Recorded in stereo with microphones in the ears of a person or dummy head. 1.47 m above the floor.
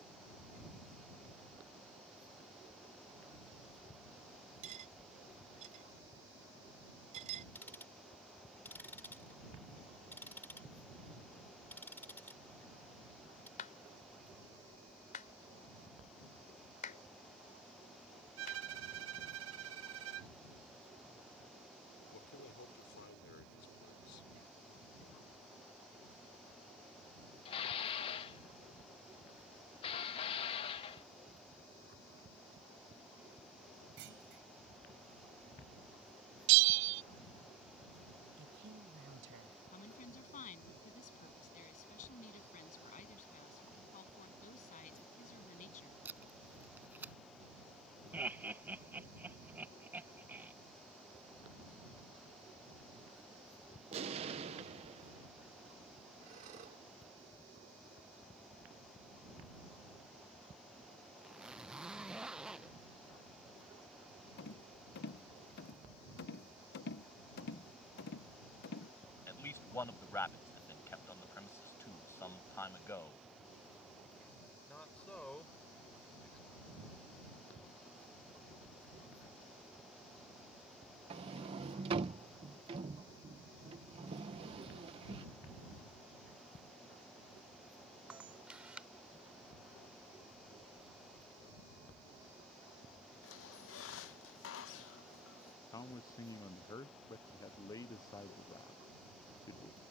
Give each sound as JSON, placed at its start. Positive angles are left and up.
{"t": 4.6, "sound": "cutlery clinking", "side_deg": -40}
{"t": 7.5, "sound": "ticking", "side_deg": 10}
{"t": 13.6, "sound": "a clap", "side_deg": 50}
{"t": 18.4, "sound": "a violin", "side_deg": -80}
{"t": 22.1, "sound": "a man speaking", "side_deg": 70}
{"t": 27.4, "sound": "dishes clattering", "side_deg": 35}
{"t": 34.0, "sound": "a clunk", "side_deg": -65}
{"t": 36.5, "sound": "a bell", "side_deg": -70}
{"t": 38.4, "sound": "a woman speaking", "side_deg": -70}
{"t": 39.7, "sound": "a woman speaking", "side_deg": 45}
{"t": 46.0, "sound": "tape being pulled", "side_deg": -10}
{"t": 48.1, "sound": "laughter", "side_deg": -15}
{"t": 53.9, "sound": "an explosion", "side_deg": -35}
{"t": 56.2, "sound": "breathing", "side_deg": -45}
{"t": 61.2, "sound": "a zipper", "side_deg": -5}
{"t": 64.4, "sound": "a rattle", "side_deg": 50}
{"t": 69.3, "sound": "a man speaking", "side_deg": 10}
{"t": 74.7, "sound": "a man speaking", "side_deg": 0}
{"t": 81.1, "sound": "a sliding door", "side_deg": -30}
{"t": 88.1, "sound": "a camera shutter", "side_deg": -5}
{"t": 93.2, "sound": "a squeak", "side_deg": 65}
{"t": 95.7, "sound": "a man speaking", "side_deg": 15}